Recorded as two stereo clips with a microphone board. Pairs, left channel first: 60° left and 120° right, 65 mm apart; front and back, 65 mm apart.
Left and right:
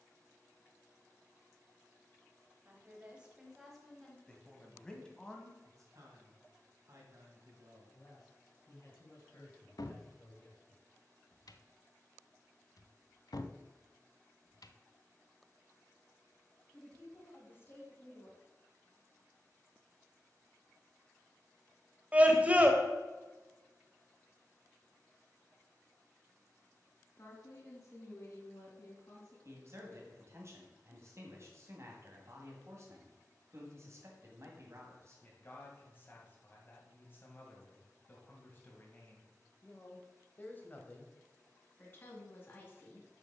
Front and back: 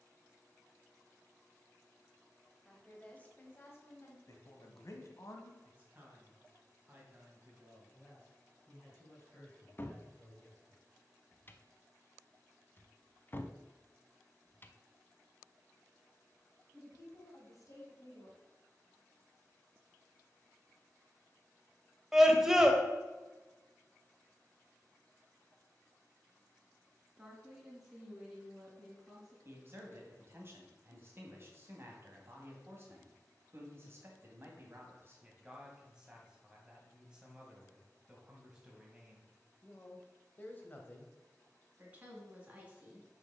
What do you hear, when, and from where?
2.6 s a woman speaking: 80° right, 1.5 m; by 4.2 s 15° right, 1.8 m
4.3 s a man speaking: 15° right, 1.5 m
5.6 s a man speaking: 120° right, 2 m
7.9 s a man speaking: 60° left, 4 m
9.8 s a cupboard door: 55° left, 0.5 m
16.7 s a woman speaking: 15° left, 2 m
22.1 s a scream: 110° right, 1.0 m
27.2 s a woman speaking: 95° left, 3 m
29.4 s a man speaking: 140° right, 2.0 m
35.2 s a man speaking: 105° left, 2 m
39.6 s a man speaking: 25° left, 1.0 m
41.8 s a woman speaking: 115° left, 2.5 m